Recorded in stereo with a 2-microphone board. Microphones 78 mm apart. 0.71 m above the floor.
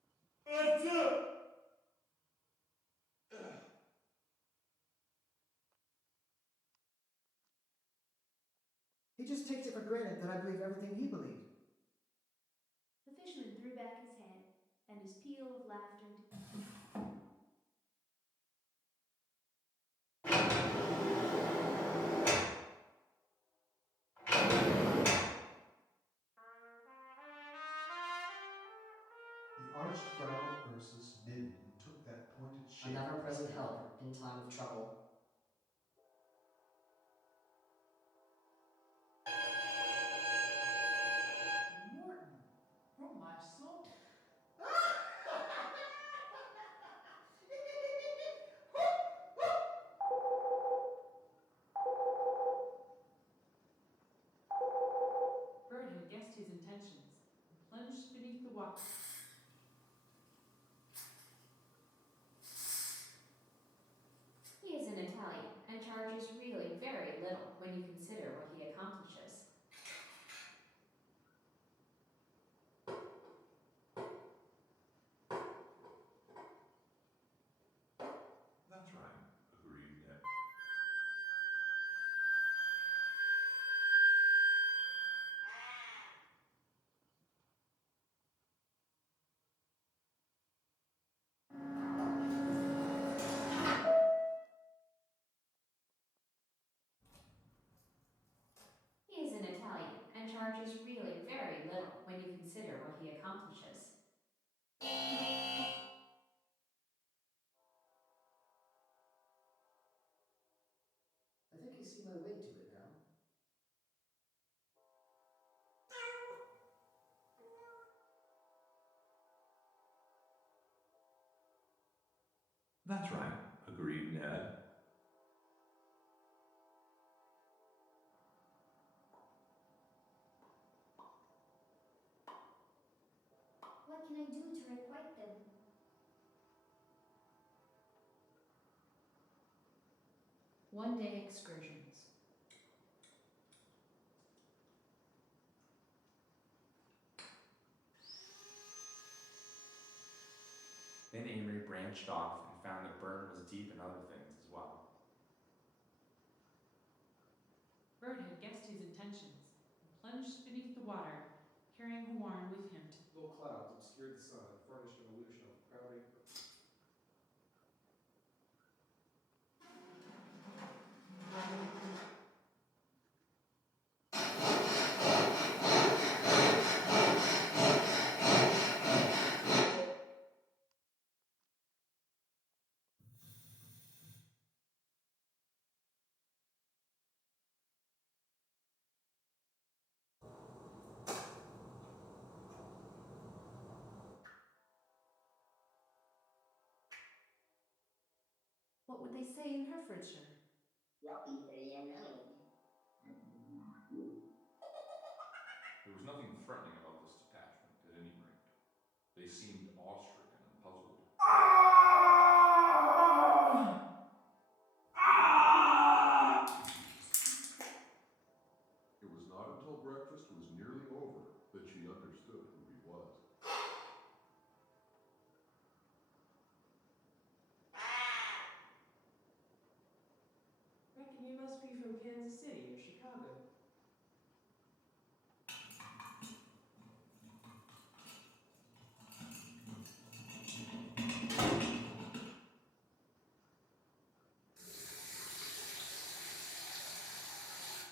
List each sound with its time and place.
0.5 s a scream: 45° right (ahead or behind), 1.4 m
3.3 s a gasp: 10° left (ahead or behind), 0.9 m
9.2 s a man speaking: 35° left (ahead or behind), 0.6 m
13.1 s a woman speaking: 5° left (ahead or behind), 0.8 m
16.3 s a drawer: 25° right (ahead or behind), 0.6 m
20.2 s a sliding door: 20° left (ahead or behind), 1.1 m
26.4 s a trumpet: 5° right (ahead or behind), 0.6 m
29.6 s a man speaking: 60° left (ahead or behind), 1.4 m
32.8 s a man speaking: 25° left (ahead or behind), 1.4 m
39.3 s a violin: 40° right (ahead or behind), 1.3 m
41.7 s a woman speaking: centre (ahead or behind), 1.4 m
43.8 s laughter: 10° right (ahead or behind), 1.0 m
50.0 s a phone ringing: 35° right (ahead or behind), 0.7 m
55.7 s a woman speaking: 40° left (ahead or behind), 1.1 m
58.8 s a hiss: 70° left (ahead or behind), 1.2 m
64.6 s a woman speaking: 50° right (ahead or behind), 0.8 m
69.7 s a camera shutter: 20° right (ahead or behind), 1.4 m
72.9 s dishes clattering: 80° right, 1.6 m
78.7 s a man speaking: 40° right (ahead or behind), 0.9 m
80.2 s a flute: 15° right (ahead or behind), 0.6 m
85.4 s a cat meowing: 70° right (ahead or behind), 1.2 m
91.5 s a sliding door: 25° right (ahead or behind), 1.3 m
93.8 s a piano: 40° right (ahead or behind), 1.8 m
97.0 s keys jangling: 35° left (ahead or behind), 0.6 m
99.1 s a woman speaking: 35° right (ahead or behind), 1.7 m
104.8 s a buzzer: 50° left (ahead or behind), 0.8 m
111.5 s a man speaking: 60° left (ahead or behind), 1.4 m
115.9 s a cat meowing: 45° right (ahead or behind), 0.7 m
122.8 s a man speaking: 20° right (ahead or behind), 0.5 m
129.1 s a pop: 40° left (ahead or behind), 0.6 m
133.9 s a woman speaking: 55° right (ahead or behind), 1.5 m
140.7 s a woman speaking: 15° right (ahead or behind), 0.5 m
142.5 s chewing: 20° left (ahead or behind), 1.0 m
147.9 s sawing: 70° left (ahead or behind), 0.9 m
151.1 s a man speaking: 5° right (ahead or behind), 0.7 m
158.0 s a woman speaking: 10° left (ahead or behind), 0.7 m
163.1 s a man speaking: 55° right (ahead or behind), 1.1 m
166.3 s scissors: 40° right (ahead or behind), 1.5 m
169.6 s a squeak: 80° left, 1.4 m
174.1 s breathing: 45° left (ahead or behind), 1.1 m
179.7 s a cowbell: 30° right (ahead or behind), 1.3 m
183.0 s a hiss: 45° right (ahead or behind), 1.7 m
190.2 s a splash: 55° right (ahead or behind), 1.3 m
194.2 s a whoosh: 55° right (ahead or behind), 0.5 m
198.9 s a woman speaking: 30° left (ahead or behind), 0.6 m
201.0 s laughter: 30° right (ahead or behind), 0.5 m
205.8 s a man speaking: 15° right (ahead or behind), 0.7 m
211.2 s a scream: 40° right (ahead or behind), 1.4 m
216.5 s crushing: 45° left (ahead or behind), 0.6 m
219.0 s a man speaking: 15° left (ahead or behind), 0.6 m
223.4 s breathing: 85° left, 1.3 m
227.7 s a cat meowing: 75° right (ahead or behind), 1.2 m
230.9 s a woman speaking: 40° left (ahead or behind), 1.0 m
235.5 s a rattle: 20° left (ahead or behind), 0.9 m
241.3 s a door slam: 40° right (ahead or behind), 0.7 m
244.6 s a running tap: 10° left (ahead or behind), 0.9 m